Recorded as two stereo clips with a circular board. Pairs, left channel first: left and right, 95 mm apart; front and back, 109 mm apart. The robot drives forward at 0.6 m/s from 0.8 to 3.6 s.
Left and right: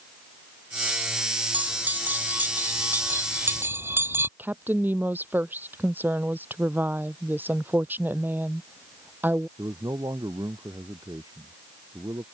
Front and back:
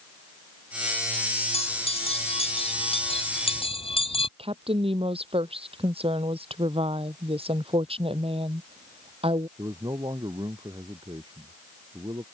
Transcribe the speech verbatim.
Captain Nemo's first concern was to revive this unfortunate man. I... There was no longer room for hesitation. The will of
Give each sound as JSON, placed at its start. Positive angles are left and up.
{"t": 1.5, "sound": "a bell", "azimuth_deg": -20}
{"t": 4.4, "sound": "a woman speaking", "azimuth_deg": -160}
{"t": 9.6, "sound": "a man speaking", "azimuth_deg": -135}